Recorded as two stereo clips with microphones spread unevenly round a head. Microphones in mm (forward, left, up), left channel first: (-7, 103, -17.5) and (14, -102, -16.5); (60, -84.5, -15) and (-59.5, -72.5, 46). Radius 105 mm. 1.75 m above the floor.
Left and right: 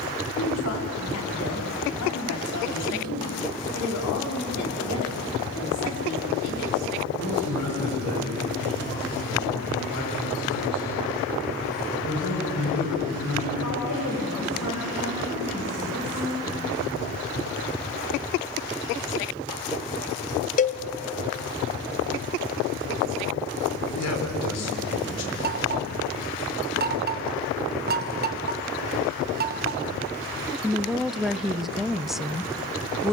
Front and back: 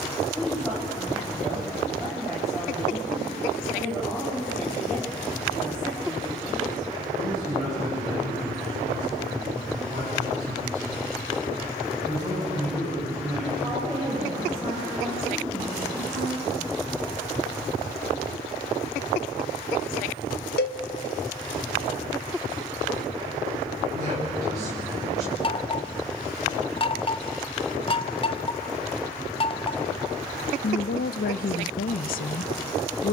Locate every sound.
0.4 s a woman speaking: 85° left, 5 m
7.2 s a man speaking: 90° left, 8.5 m
13.6 s a woman speaking: 85° left, 7 m
20.6 s a cowbell: 45° left, 0.9 m
23.9 s a man speaking: 105° left, 5.5 m
25.4 s knocking: 65° right, 1.1 m
30.6 s a woman speaking: 5° left, 0.6 m